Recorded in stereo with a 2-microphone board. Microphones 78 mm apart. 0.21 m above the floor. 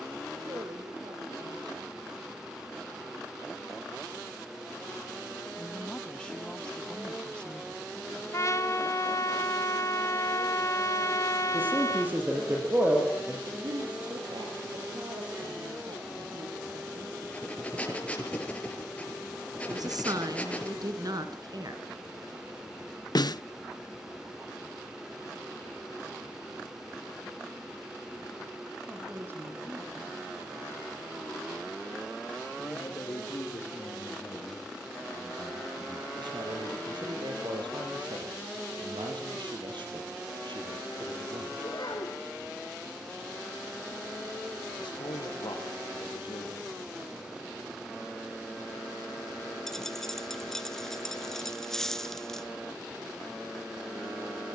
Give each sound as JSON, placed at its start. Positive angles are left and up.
{"t": 0.4, "sound": "a man speaking", "side_deg": -60, "distance_m": 5.0}
{"t": 5.6, "sound": "a woman speaking", "side_deg": 10, "distance_m": 1.0}
{"t": 8.3, "sound": "a trumpet", "side_deg": 40, "distance_m": 2.0}
{"t": 11.5, "sound": "a man speaking", "side_deg": -25, "distance_m": 6.5}
{"t": 13.5, "sound": "a woman speaking", "side_deg": -75, "distance_m": 7.0}
{"t": 17.2, "sound": "breathing", "side_deg": 15, "distance_m": 5.0}
{"t": 19.7, "sound": "a woman speaking", "side_deg": -55, "distance_m": 3.0}
{"t": 23.1, "sound": "a snare drum", "side_deg": 60, "distance_m": 0.5}
{"t": 28.9, "sound": "a woman speaking", "side_deg": -30, "distance_m": 9.5}
{"t": 32.6, "sound": "a man speaking", "side_deg": 35, "distance_m": 5.0}
{"t": 36.2, "sound": "a man speaking", "side_deg": -75, "distance_m": 6.5}
{"t": 41.6, "sound": "a child speaking", "side_deg": 65, "distance_m": 4.0}
{"t": 44.8, "sound": "a man speaking", "side_deg": 80, "distance_m": 6.0}
{"t": 49.7, "sound": "a dropped coin", "side_deg": 5, "distance_m": 1.4}